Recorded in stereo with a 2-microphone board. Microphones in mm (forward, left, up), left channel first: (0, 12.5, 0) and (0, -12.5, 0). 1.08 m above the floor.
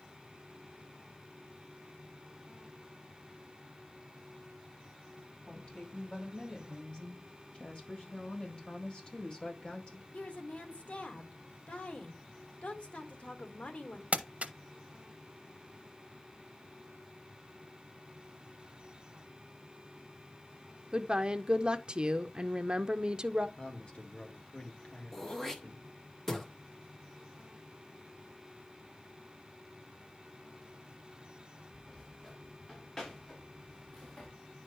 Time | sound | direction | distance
5.5 | a woman speaking | 45° left (ahead or behind) | 5.5 m
10.1 | a woman speaking | 70° left (ahead or behind) | 1.8 m
14.1 | crumpling | 70° right (ahead or behind) | 0.7 m
20.9 | a woman speaking | 35° right (ahead or behind) | 0.5 m
23.6 | a man speaking | 50° left (ahead or behind) | 2 m
25.1 | throat clearing | 20° left (ahead or behind) | 1.3 m
31.7 | footsteps | 30° left (ahead or behind) | 8 m